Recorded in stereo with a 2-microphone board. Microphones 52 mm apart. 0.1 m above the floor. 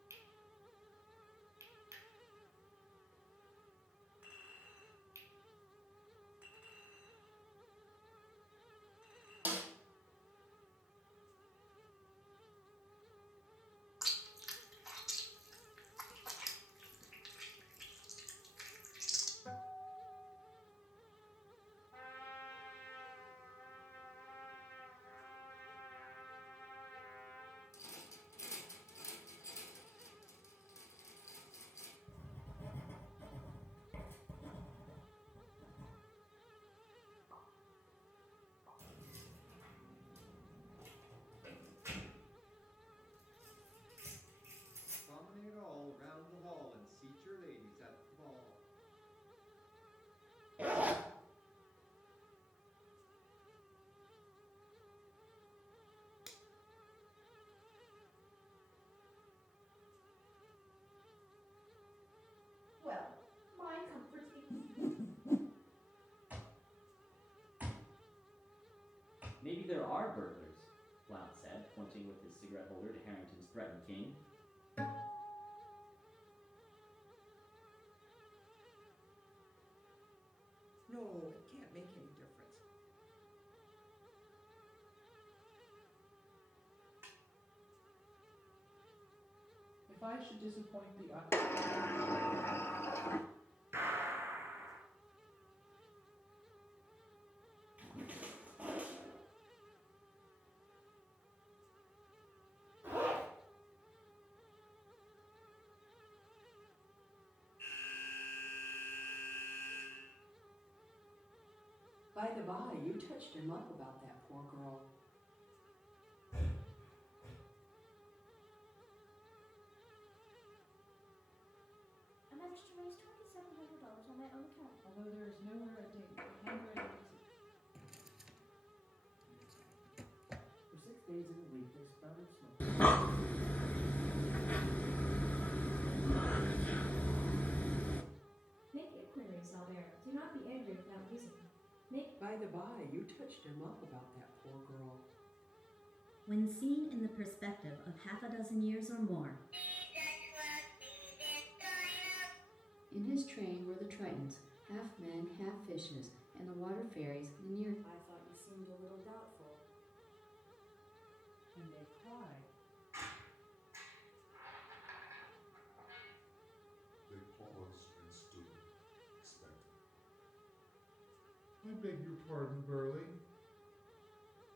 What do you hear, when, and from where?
0.1 s cutlery clinking: 60° right (ahead or behind), 1.8 m
4.2 s a clink: 25° right (ahead or behind), 3.5 m
9.4 s a snare drum: 30° right (ahead or behind), 1.5 m
14.0 s chewing: 5° right (ahead or behind), 1.2 m
19.4 s a guitar: 5° left (ahead or behind), 2.5 m
21.9 s a trumpet: 65° left (ahead or behind), 3.5 m
27.7 s a rattle: 65° left (ahead or behind), 0.8 m
32.1 s writing: 45° left (ahead or behind), 2 m
37.3 s a pop: 25° right (ahead or behind), 1.4 m
38.8 s keys jangling: 50° right (ahead or behind), 3 m
45.1 s a woman speaking: 10° left (ahead or behind), 1.4 m
50.6 s a zipper: 25° right (ahead or behind), 1.1 m
56.3 s a finger snap: centre (ahead or behind), 0.9 m
62.8 s a woman speaking: 50° right (ahead or behind), 3 m
64.5 s a whoosh: 55° left (ahead or behind), 0.6 m
66.3 s an alarm clock: 25° right (ahead or behind), 3.5 m
69.4 s a man speaking: 20° left (ahead or behind), 1.4 m
74.8 s a guitar: 35° left (ahead or behind), 2.0 m
80.9 s a woman speaking: 10° left (ahead or behind), 1.2 m
87.0 s a snare drum: 40° right (ahead or behind), 2 m
89.9 s a woman speaking: 20° right (ahead or behind), 3 m
91.3 s a sliding door: 50° left (ahead or behind), 0.7 m
93.7 s a gunshot: 50° right (ahead or behind), 1.7 m
97.8 s a splash: 20° right (ahead or behind), 1.2 m
102.8 s a zipper: 30° right (ahead or behind), 4 m
107.6 s an alarm: 50° left (ahead or behind), 3.5 m
112.2 s a woman speaking: 20° right (ahead or behind), 3 m
116.3 s breathing: 75° left (ahead or behind), 2.5 m
122.3 s a woman speaking: 40° left (ahead or behind), 2 m
124.8 s a woman speaking: 5° left (ahead or behind), 3 m
126.2 s knocking: 50° left (ahead or behind), 1.4 m
127.8 s a drawer: 5° right (ahead or behind), 0.5 m
130.7 s a man speaking: 25° right (ahead or behind), 3.5 m
132.6 s breathing: 30° left (ahead or behind), 0.5 m
138.7 s a woman speaking: 65° right (ahead or behind), 4.5 m
142.2 s a woman speaking: 25° right (ahead or behind), 1.5 m
146.3 s a woman speaking: 15° left (ahead or behind), 1.7 m
149.5 s singing: 25° right (ahead or behind), 0.9 m
152.9 s a woman speaking: 15° right (ahead or behind), 1.6 m
157.8 s a woman speaking: 35° right (ahead or behind), 2 m
161.6 s a woman speaking: 55° left (ahead or behind), 2 m
162.9 s a squeak: 55° right (ahead or behind), 1.5 m
167.1 s a man speaking: 65° left (ahead or behind), 3 m
171.6 s a man speaking: 10° right (ahead or behind), 1.7 m